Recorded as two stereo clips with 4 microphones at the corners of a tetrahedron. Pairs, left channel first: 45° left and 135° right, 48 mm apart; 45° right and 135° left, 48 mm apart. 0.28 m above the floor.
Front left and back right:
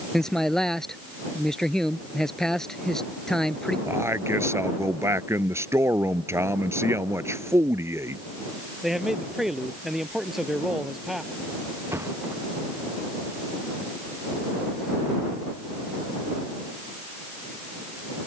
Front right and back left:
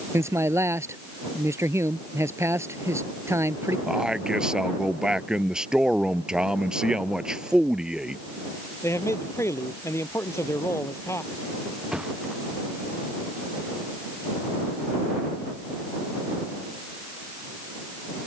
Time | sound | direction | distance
0.1 | a man speaking | 125° left | ?
3.9 | a man speaking | 150° right | ?
8.8 | a man speaking | 50° right | ?
11.9 | a thud | 150° right | ?